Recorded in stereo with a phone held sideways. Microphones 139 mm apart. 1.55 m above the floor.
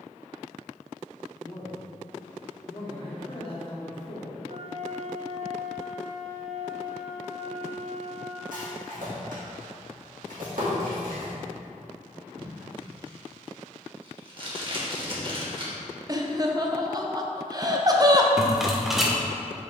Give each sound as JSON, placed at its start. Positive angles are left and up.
{"t": 1.4, "sound": "a man speaking", "side_deg": 40, "distance_m": 1.2}
{"t": 4.5, "sound": "a flute", "side_deg": -50, "distance_m": 0.8}
{"t": 8.5, "sound": "a rattle", "side_deg": -75, "distance_m": 2.0}
{"t": 12.4, "sound": "tape being pulled", "side_deg": -40, "distance_m": 1.4}
{"t": 16.1, "sound": "laughter", "side_deg": -25, "distance_m": 0.8}
{"t": 18.4, "sound": "a rattle", "side_deg": 0, "distance_m": 0.9}